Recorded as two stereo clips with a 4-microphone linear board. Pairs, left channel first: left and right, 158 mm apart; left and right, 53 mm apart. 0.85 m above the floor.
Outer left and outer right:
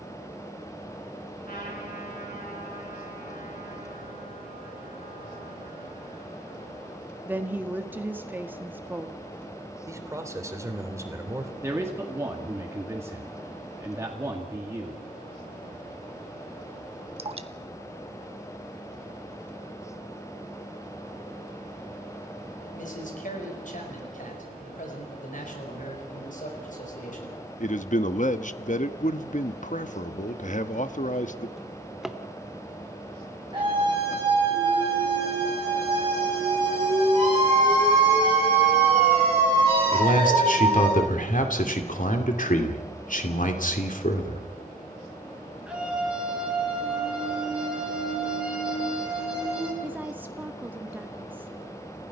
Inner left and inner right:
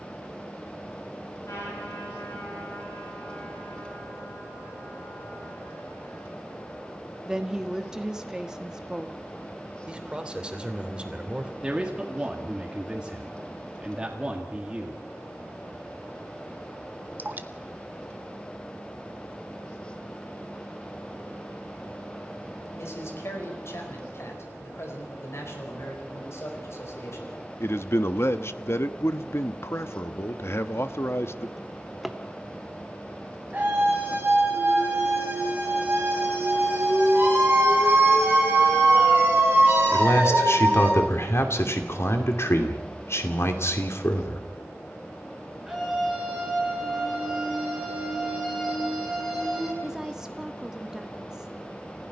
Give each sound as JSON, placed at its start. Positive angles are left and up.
{"t": 1.4, "sound": "a trumpet", "side_deg": 70, "distance_m": 8.5}
{"t": 7.2, "sound": "a woman speaking", "side_deg": -10, "distance_m": 1.6}
{"t": 9.9, "sound": "a man speaking", "side_deg": -20, "distance_m": 2.5}
{"t": 11.6, "sound": "a man speaking", "side_deg": -15, "distance_m": 2.0}
{"t": 17.2, "sound": "dripping", "side_deg": -40, "distance_m": 1.0}
{"t": 22.8, "sound": "a man speaking", "side_deg": 55, "distance_m": 4.5}
{"t": 27.6, "sound": "a man speaking", "side_deg": 50, "distance_m": 0.9}
{"t": 31.6, "sound": "a drawer", "side_deg": 0, "distance_m": 1.1}
{"t": 33.5, "sound": "a scream", "side_deg": -30, "distance_m": 5.0}
{"t": 39.9, "sound": "a man speaking", "side_deg": 55, "distance_m": 2.5}
{"t": 45.7, "sound": "a scream", "side_deg": -5, "distance_m": 9.0}
{"t": 49.8, "sound": "a woman speaking", "side_deg": -10, "distance_m": 1.2}